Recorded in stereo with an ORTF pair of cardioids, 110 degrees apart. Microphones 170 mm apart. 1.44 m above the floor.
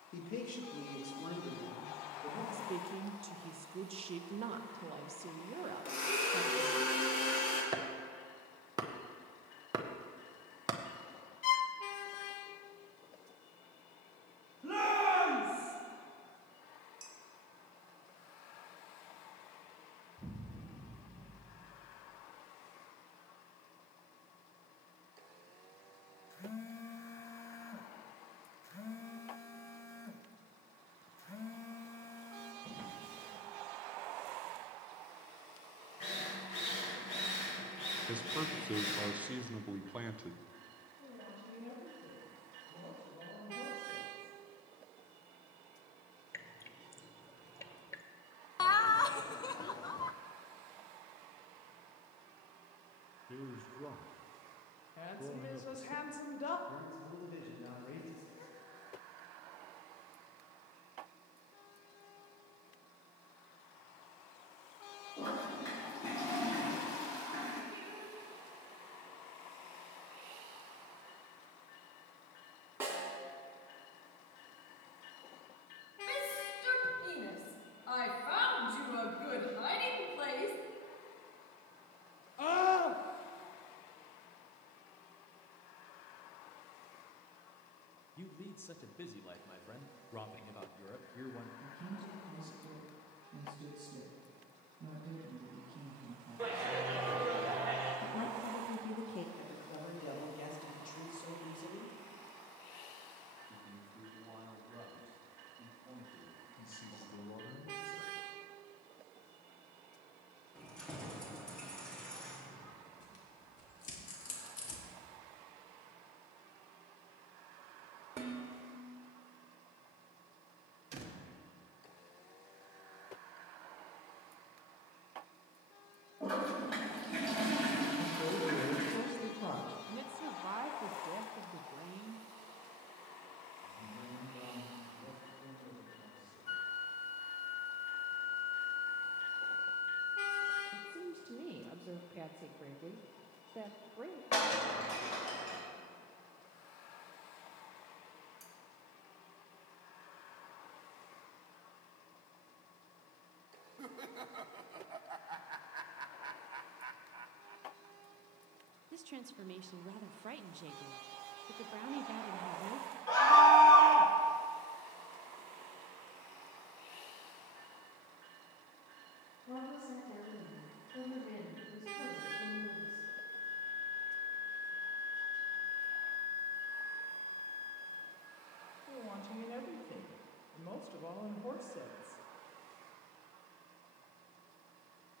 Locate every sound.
0.1 s a man speaking: 55° left, 1.7 m; by 2.4 s 25° left, 3.5 m
2.5 s a woman speaking: 35° right, 0.8 m
4.3 s a woman speaking: 40° right, 1.0 m
5.8 s a blender: 55° left, 2.5 m
7.7 s chopping: 25° right, 0.9 m
11.4 s a violin: 55° left, 0.6 m
14.6 s a shout: straight ahead, 3 m
17.0 s dishes clattering: 25° right, 3.5 m
20.2 s an explosion: 5° right, 0.8 m
26.3 s a phone buzzing: 15° left, 0.6 m
32.6 s a drawer: 10° right, 2.5 m
36.0 s a drill: 40° left, 4 m
38.1 s a man speaking: 10° right, 0.7 m
41.0 s a woman speaking: 55° left, 3 m
46.3 s dripping: 15° left, 0.5 m
48.6 s laughter: 20° left, 0.5 m
53.3 s a man speaking: 5° left, 0.6 m
55.0 s a woman speaking: 45° left, 1.3 m
56.7 s a man speaking: 70° left, 1.4 m
58.4 s a gasp: 40° left, 1.0 m
65.2 s a toilet flushing: 20° left, 4 m
67.7 s singing: 25° right, 3.5 m
72.8 s a snare drum: 15° right, 4 m
76.1 s a shout: 60° left, 2 m
82.4 s a scream: 50° left, 0.9 m
88.2 s a man speaking: 15° left, 0.8 m
91.6 s a man speaking: 45° right, 2.5 m
96.4 s a clap: 15° right, 4 m
98.0 s a woman speaking: 45° left, 1.0 m
99.3 s a man speaking: 50° left, 2.5 m
103.5 s a man speaking: 15° right, 3 m
106.6 s a man speaking: 60° left, 1.4 m
110.5 s keys jangling: 5° left, 2 m
113.0 s tearing paper: 50° left, 2 m
118.2 s dishes clattering: 40° right, 2 m
120.9 s a door slam: 45° right, 1.7 m
126.2 s a toilet flushing: straight ahead, 4.5 m
128.0 s a woman speaking: 25° left, 2.0 m
129.9 s a woman speaking: 35° right, 0.5 m
133.6 s a man speaking: 30° left, 4 m
136.5 s a flute: 40° left, 0.6 m
140.7 s a woman speaking: 10° right, 0.7 m
144.3 s breaking glass: 40° left, 3.5 m
148.4 s cutlery clinking: straight ahead, 2.5 m
153.8 s laughter: 30° right, 0.7 m
158.9 s a woman speaking: 50° right, 0.5 m
163.1 s a scream: 20° left, 1.4 m
169.5 s a woman speaking: 40° left, 3 m
172.3 s a flute: 65° left, 0.7 m
178.9 s a woman speaking: 15° left, 1.4 m